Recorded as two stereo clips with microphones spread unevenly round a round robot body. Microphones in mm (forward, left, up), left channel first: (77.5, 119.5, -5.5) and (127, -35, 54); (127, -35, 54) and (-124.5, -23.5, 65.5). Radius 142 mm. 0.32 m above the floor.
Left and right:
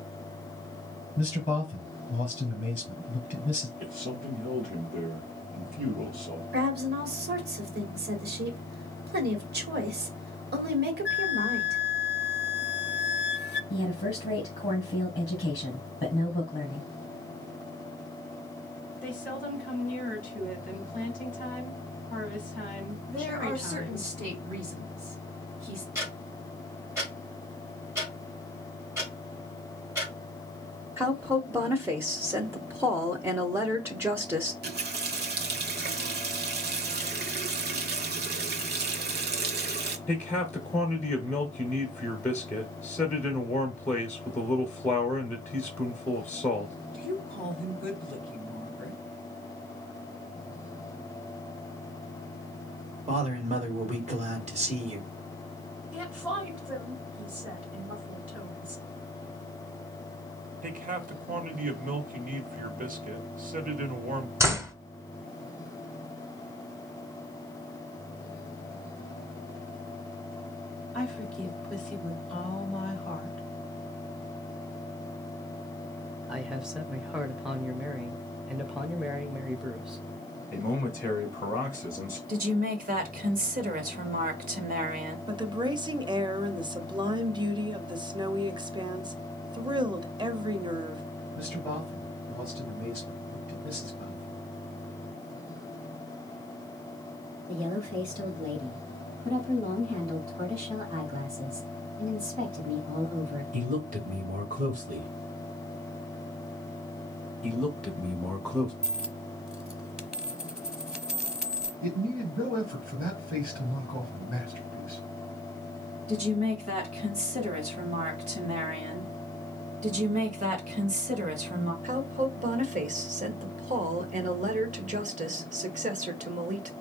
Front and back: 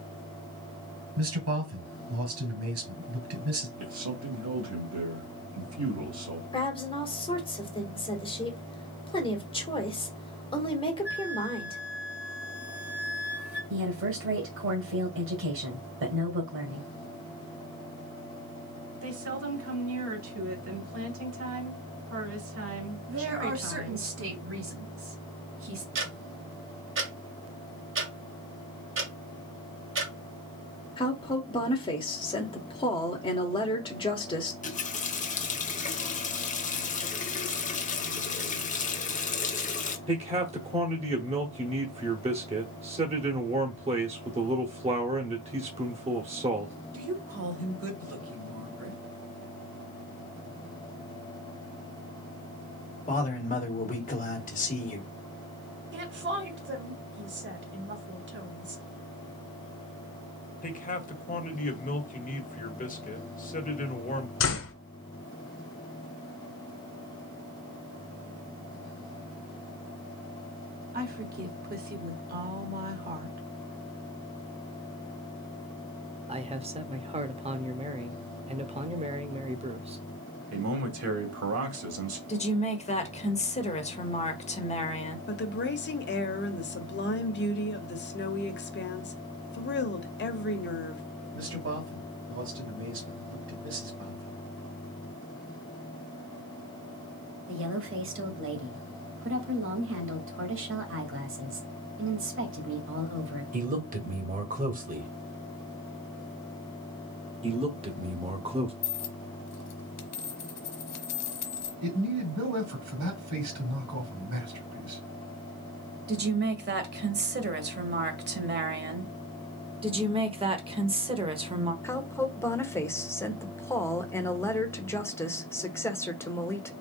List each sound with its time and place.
1.2 s a man speaking: 155° left, 2.5 m
3.8 s a man speaking: 175° right, 2 m
6.5 s a woman speaking: 60° right, 1.8 m
11.1 s a flute: 95° left, 0.7 m
13.7 s a woman speaking: 155° left, 1.9 m
19.0 s a woman speaking: 175° left, 2.0 m
23.1 s a woman speaking: 155° right, 3 m
25.9 s ticking: 160° right, 2.0 m
31.0 s a woman speaking: 30° left, 0.9 m
34.6 s a running tap: 50° right, 0.9 m
40.1 s a man speaking: 130° left, 1.1 m
46.9 s a woman speaking: straight behind, 1.9 m
53.1 s a man speaking: 25° right, 1.7 m
55.9 s a woman speaking: 170° right, 1.8 m
60.6 s a man speaking: 35° right, 1.5 m
64.4 s a door slam: 15° left, 1.4 m
70.9 s a woman speaking: 160° left, 1.1 m
76.3 s a man speaking: 150° left, 0.8 m
80.5 s a man speaking: 170° left, 1.9 m
82.3 s a woman speaking: 45° right, 1.4 m
85.3 s a woman speaking: 5° left, 1.1 m
91.3 s a man speaking: 170° right, 2 m
97.5 s a woman speaking: 155° right, 1.8 m
103.5 s a man speaking: 135° right, 1.8 m
107.4 s a man speaking: 135° left, 1.1 m
108.8 s a dropped coin: 20° left, 1.5 m
111.8 s a man speaking: straight behind, 2.5 m
116.1 s a woman speaking: 140° right, 1.5 m
119.8 s a woman speaking: 125° right, 1.3 m
121.8 s a woman speaking: 60° right, 1.0 m